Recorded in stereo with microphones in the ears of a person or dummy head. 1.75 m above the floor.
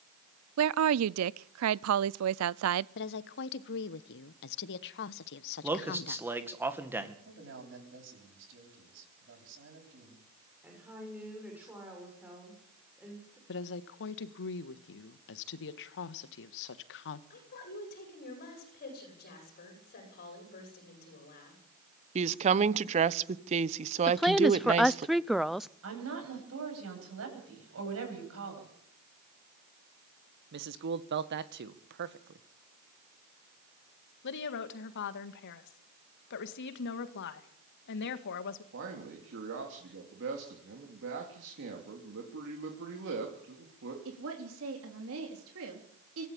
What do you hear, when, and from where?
0.6 s a woman speaking: 85° right, 0.6 m
3.0 s a woman speaking: 65° left (ahead or behind), 1.1 m
5.6 s a man speaking: 15° right (ahead or behind), 2 m
7.2 s a man speaking: 65° right (ahead or behind), 9.5 m
10.6 s a woman speaking: 10° right (ahead or behind), 7 m
13.5 s a woman speaking: 60° left (ahead or behind), 1.3 m
17.3 s a woman speaking: 45° left (ahead or behind), 9.5 m
22.1 s a woman speaking: 30° right (ahead or behind), 0.9 m
24.1 s a woman speaking: 5° left (ahead or behind), 0.5 m
25.8 s a woman speaking: 75° right (ahead or behind), 10 m
30.5 s a man speaking: 65° right (ahead or behind), 1.5 m
34.2 s a woman speaking: 60° left (ahead or behind), 1.8 m
38.7 s a man speaking: 60° right (ahead or behind), 3.5 m
44.0 s a woman speaking: 70° right (ahead or behind), 4 m